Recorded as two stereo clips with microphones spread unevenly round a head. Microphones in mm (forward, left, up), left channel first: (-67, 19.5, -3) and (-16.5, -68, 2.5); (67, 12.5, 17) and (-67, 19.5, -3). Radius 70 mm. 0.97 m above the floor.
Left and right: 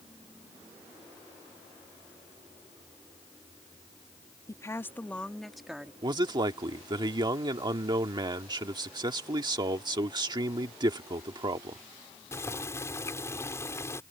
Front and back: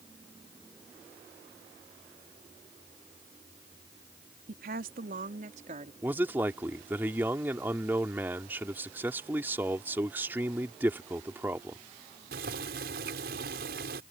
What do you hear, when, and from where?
4.5 s a woman speaking: 175° left; by 5.9 s 140° right
6.0 s a man speaking: 105° right
12.3 s boiling: 175° right